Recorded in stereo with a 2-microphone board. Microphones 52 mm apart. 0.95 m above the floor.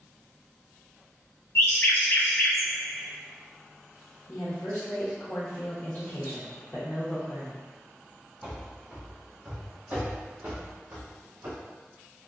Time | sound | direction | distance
1.6 | a bird | 45° left (ahead or behind) | 0.6 m
4.3 | a woman speaking | 50° left (ahead or behind) | 1.1 m
8.4 | running footsteps | 5° right (ahead or behind) | 1.9 m